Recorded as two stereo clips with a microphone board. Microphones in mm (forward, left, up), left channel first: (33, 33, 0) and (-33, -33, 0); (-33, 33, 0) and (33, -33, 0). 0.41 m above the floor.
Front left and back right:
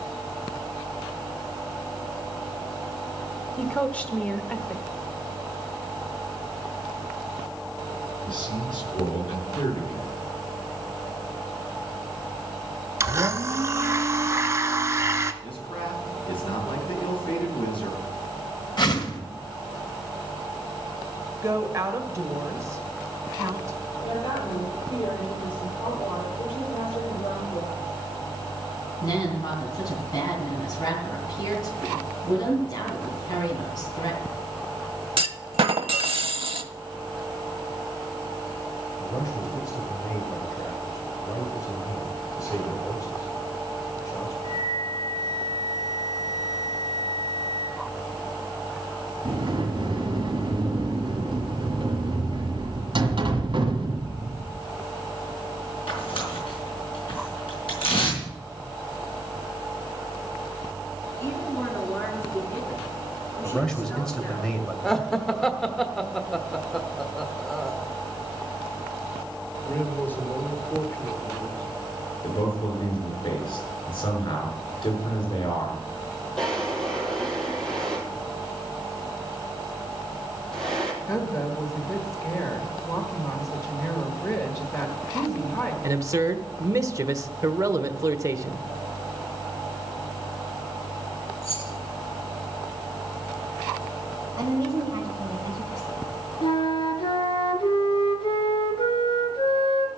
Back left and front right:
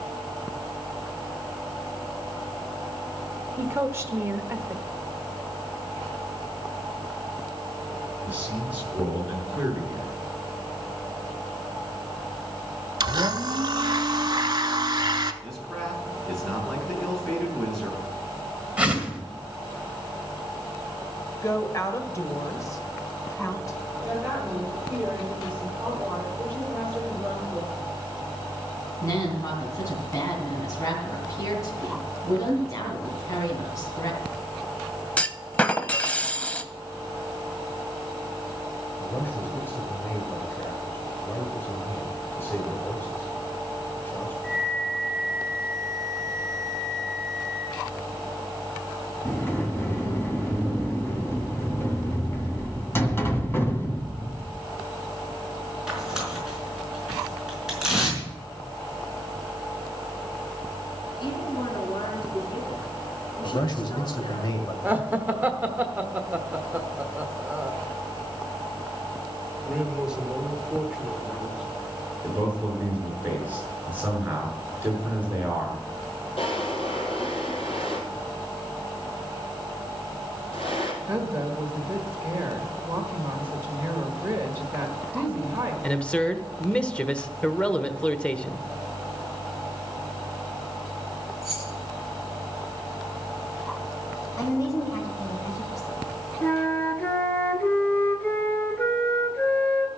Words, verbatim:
He coached me in ethics. The scenes roll and clear again. This craft is not like the ill-fated Windsor. Go out of doors, count. Nan thought that such a bad man as Raptor appeared to be would undoubtedly carry out his threat. The Russians instantly made by the trappers, rifles in hand, to save their horses. The rush was instantly made by the Grim was among the fortunate ones. They both looked into the face, and somehow, different as they are, Hedda was a bit scared, walking on such a narrow bridge at that crazy height. An absurd, mischievous, irrelevant flirtation. An amazing magical adventure pursuit.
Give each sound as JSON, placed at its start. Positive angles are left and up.
{"t": 3.6, "sound": "a woman speaking", "azimuth_deg": -15, "distance_m": 1.0}
{"t": 8.2, "sound": "a man speaking", "azimuth_deg": 25, "distance_m": 5.5}
{"t": 13.0, "sound": "a blender", "azimuth_deg": -80, "distance_m": 0.8}
{"t": 15.4, "sound": "a man speaking", "azimuth_deg": 50, "distance_m": 5.5}
{"t": 18.8, "sound": "a whoosh", "azimuth_deg": 30, "distance_m": 2.0}
{"t": 21.4, "sound": "a woman speaking", "azimuth_deg": 175, "distance_m": 1.9}
{"t": 24.0, "sound": "a woman speaking", "azimuth_deg": 25, "distance_m": 8.5}
{"t": 29.0, "sound": "a woman speaking", "azimuth_deg": 80, "distance_m": 3.5}
{"t": 35.2, "sound": "a clunk", "azimuth_deg": -150, "distance_m": 0.6}
{"t": 39.0, "sound": "a man speaking", "azimuth_deg": 80, "distance_m": 2.0}
{"t": 44.4, "sound": "a flute", "azimuth_deg": 50, "distance_m": 3.0}
{"t": 49.2, "sound": "a sliding door", "azimuth_deg": -160, "distance_m": 2.0}
{"t": 55.9, "sound": "tearing paper", "azimuth_deg": 40, "distance_m": 5.0}
{"t": 61.2, "sound": "a woman speaking", "azimuth_deg": 105, "distance_m": 4.5}
{"t": 63.4, "sound": "a man speaking", "azimuth_deg": 125, "distance_m": 1.8}
{"t": 64.8, "sound": "laughter", "azimuth_deg": -30, "distance_m": 1.2}
{"t": 69.7, "sound": "a man speaking", "azimuth_deg": 25, "distance_m": 1.4}
{"t": 72.2, "sound": "a man speaking", "azimuth_deg": 25, "distance_m": 6.5}
{"t": 76.4, "sound": "a drawer", "azimuth_deg": 130, "distance_m": 3.5}
{"t": 81.1, "sound": "a woman speaking", "azimuth_deg": 10, "distance_m": 1.5}
{"t": 85.8, "sound": "a man speaking", "azimuth_deg": -155, "distance_m": 0.9}
{"t": 91.4, "sound": "keys jangling", "azimuth_deg": 40, "distance_m": 7.5}
{"t": 94.4, "sound": "a woman speaking", "azimuth_deg": 175, "distance_m": 2.5}
{"t": 96.4, "sound": "a flute", "azimuth_deg": 65, "distance_m": 1.4}